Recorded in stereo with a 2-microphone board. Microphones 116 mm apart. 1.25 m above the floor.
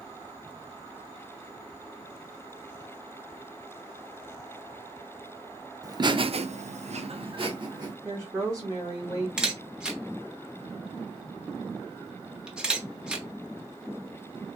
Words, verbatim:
There's Rosemary waiting.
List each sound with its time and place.
5.8 s laughter: 30° right (ahead or behind), 0.7 m; by 7.9 s 35° right (ahead or behind), 1.1 m
8.0 s a woman speaking: 25° right (ahead or behind), 2.5 m
9.4 s a camera shutter: 10° right (ahead or behind), 0.9 m